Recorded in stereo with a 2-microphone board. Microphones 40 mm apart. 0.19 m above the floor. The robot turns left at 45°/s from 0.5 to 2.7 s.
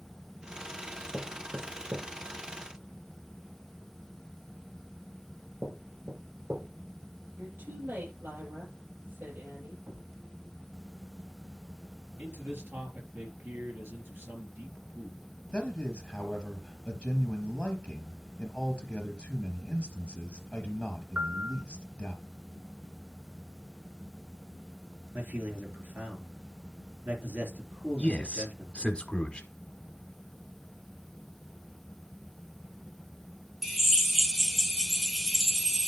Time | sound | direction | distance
1.1 | knocking | 50° right (ahead or behind) | 5 m
7.4 | a woman speaking | 70° right (ahead or behind) | 5 m
9.9 | a thud | 65° right (ahead or behind) | 5 m
12.2 | a man speaking | 65° right (ahead or behind) | 3.5 m
15.5 | a man speaking | 25° left (ahead or behind) | 3.5 m
21.1 | a piano | 50° right (ahead or behind) | 1.2 m
25.1 | a man speaking | 65° right (ahead or behind) | 3 m
28.0 | a man speaking | 25° left (ahead or behind) | 1.1 m
33.6 | a drill | 5° right (ahead or behind) | 1.8 m